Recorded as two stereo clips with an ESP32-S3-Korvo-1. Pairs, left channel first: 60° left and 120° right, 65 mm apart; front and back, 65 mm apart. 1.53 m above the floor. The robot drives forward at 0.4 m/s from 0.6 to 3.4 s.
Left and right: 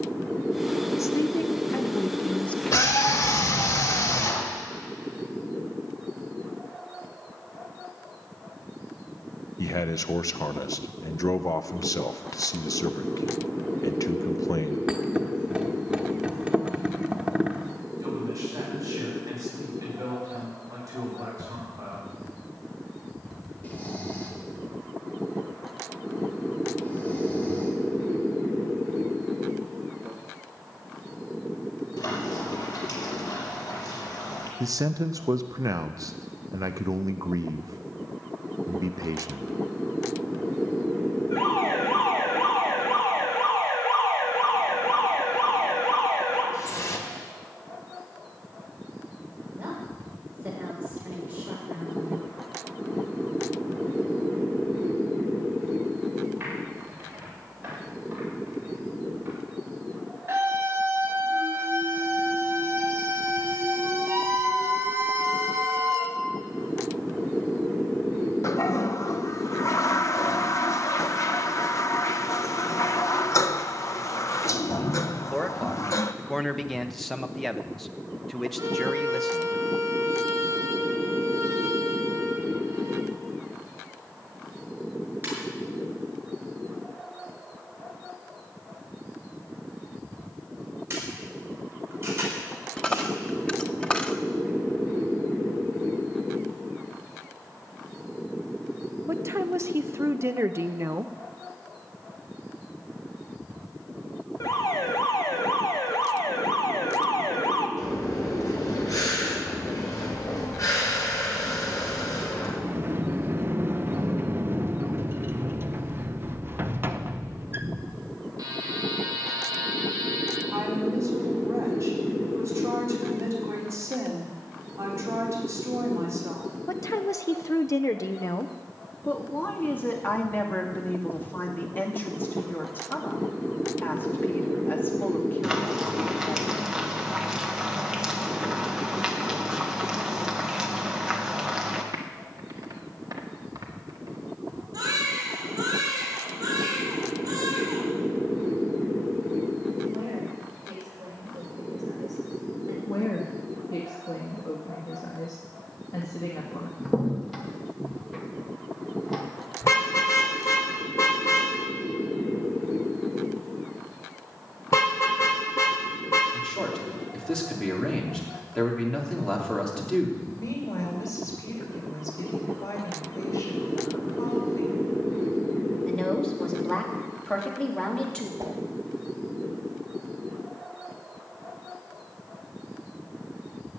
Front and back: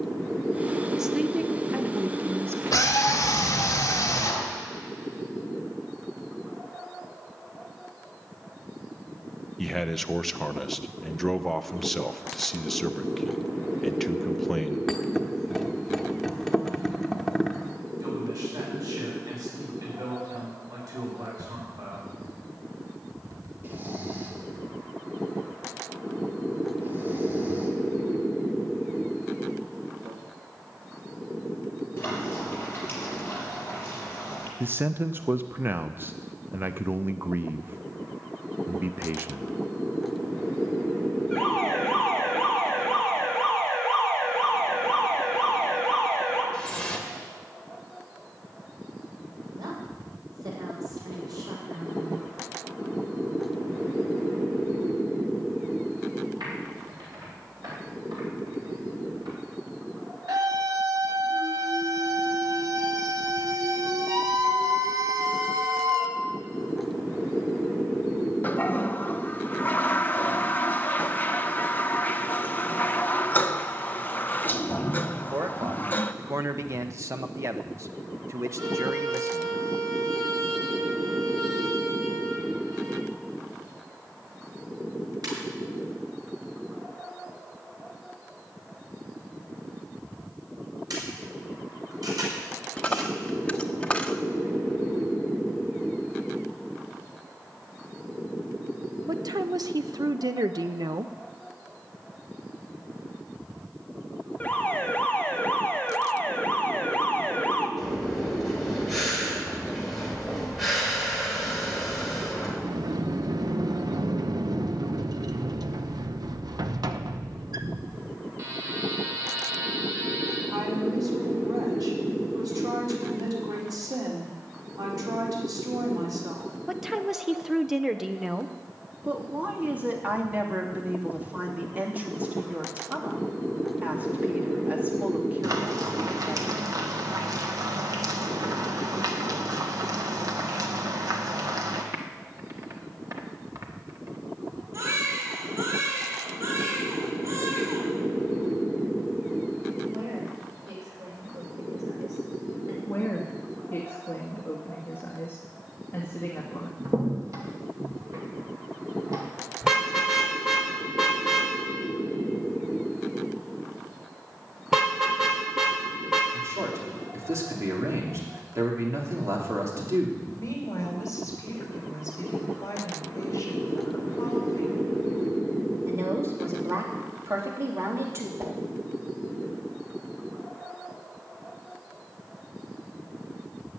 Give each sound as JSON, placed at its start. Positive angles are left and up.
{"t": 1.0, "sound": "a woman speaking", "azimuth_deg": 100, "distance_m": 0.9}
{"t": 2.7, "sound": "a scream", "azimuth_deg": 35, "distance_m": 4.0}
{"t": 9.6, "sound": "a man speaking", "azimuth_deg": 90, "distance_m": 0.8}
{"t": 14.9, "sound": "a thud", "azimuth_deg": -80, "distance_m": 1.1}
{"t": 18.0, "sound": "a man speaking", "azimuth_deg": -155, "distance_m": 9.5}
{"t": 21.4, "sound": "tapping", "azimuth_deg": 155, "distance_m": 4.5}
{"t": 23.6, "sound": "snoring", "azimuth_deg": 125, "distance_m": 2.0}
{"t": 30.1, "sound": "a microwave", "azimuth_deg": 165, "distance_m": 2.0}
{"t": 32.0, "sound": "frying", "azimuth_deg": 60, "distance_m": 6.0}
{"t": 34.6, "sound": "a man speaking", "azimuth_deg": -130, "distance_m": 0.6}
{"t": 41.3, "sound": "an alarm", "azimuth_deg": 80, "distance_m": 6.0}
{"t": 46.5, "sound": "dripping", "azimuth_deg": 70, "distance_m": 1.8}
{"t": 49.5, "sound": "a woman speaking", "azimuth_deg": 175, "distance_m": 7.0}
{"t": 56.4, "sound": "typing on a keyboard", "azimuth_deg": 180, "distance_m": 8.5}
{"t": 60.3, "sound": "a scream", "azimuth_deg": -170, "distance_m": 2.5}
{"t": 68.4, "sound": "a toilet flushing", "azimuth_deg": 55, "distance_m": 0.7}
{"t": 75.2, "sound": "a man speaking", "azimuth_deg": 145, "distance_m": 1.0}
{"t": 78.6, "sound": "a violin", "azimuth_deg": -160, "distance_m": 2.5}
{"t": 85.2, "sound": "a ringtone", "azimuth_deg": -175, "distance_m": 9.0}
{"t": 90.9, "sound": "a camera shutter", "azimuth_deg": -175, "distance_m": 5.0}
{"t": 92.8, "sound": "a dropped coin", "azimuth_deg": 20, "distance_m": 1.0}
{"t": 99.1, "sound": "a woman speaking", "azimuth_deg": -170, "distance_m": 0.8}
{"t": 104.4, "sound": "an alarm", "azimuth_deg": 65, "distance_m": 1.3}
{"t": 107.8, "sound": "breathing", "azimuth_deg": 90, "distance_m": 6.5}
{"t": 112.6, "sound": "a sliding door", "azimuth_deg": -175, "distance_m": 0.7}
{"t": 118.4, "sound": "a buzzer", "azimuth_deg": -140, "distance_m": 4.0}
{"t": 120.5, "sound": "a woman speaking", "azimuth_deg": -165, "distance_m": 4.0}
{"t": 126.7, "sound": "a woman speaking", "azimuth_deg": 100, "distance_m": 1.1}
{"t": 129.0, "sound": "a woman speaking", "azimuth_deg": 120, "distance_m": 2.5}
{"t": 135.4, "sound": "frying", "azimuth_deg": 160, "distance_m": 1.7}
{"t": 141.9, "sound": "typing on a keyboard", "azimuth_deg": -140, "distance_m": 1.5}
{"t": 144.7, "sound": "a baby crying", "azimuth_deg": -140, "distance_m": 6.5}
{"t": 149.9, "sound": "a woman speaking", "azimuth_deg": -155, "distance_m": 8.5}
{"t": 152.9, "sound": "a woman speaking", "azimuth_deg": 55, "distance_m": 2.0}
{"t": 156.8, "sound": "a crack", "azimuth_deg": 150, "distance_m": 2.5}
{"t": 159.6, "sound": "a car horn", "azimuth_deg": 100, "distance_m": 3.0}
{"t": 166.3, "sound": "a man speaking", "azimuth_deg": 140, "distance_m": 3.0}
{"t": 170.4, "sound": "a woman speaking", "azimuth_deg": 40, "distance_m": 4.5}
{"t": 175.8, "sound": "a woman speaking", "azimuth_deg": 135, "distance_m": 3.0}
{"t": 178.4, "sound": "a whoosh", "azimuth_deg": -140, "distance_m": 2.5}